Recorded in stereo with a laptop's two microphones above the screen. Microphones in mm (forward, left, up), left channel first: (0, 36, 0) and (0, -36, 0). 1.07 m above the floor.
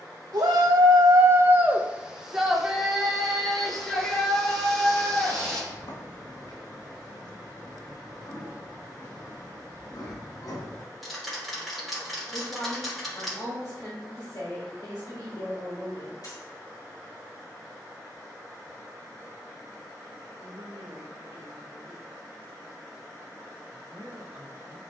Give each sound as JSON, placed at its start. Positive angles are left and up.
{"t": 0.3, "sound": "a shout", "side_deg": -60, "distance_m": 0.7}
{"t": 5.7, "sound": "a sliding door", "side_deg": 65, "distance_m": 2.0}
{"t": 10.0, "sound": "ticking", "side_deg": 0, "distance_m": 3.5}
{"t": 12.3, "sound": "a woman speaking", "side_deg": 55, "distance_m": 2.5}
{"t": 16.2, "sound": "a dropped coin", "side_deg": 55, "distance_m": 3.0}
{"t": 20.4, "sound": "a woman speaking", "side_deg": -50, "distance_m": 1.3}
{"t": 23.7, "sound": "a man speaking", "side_deg": -55, "distance_m": 1.3}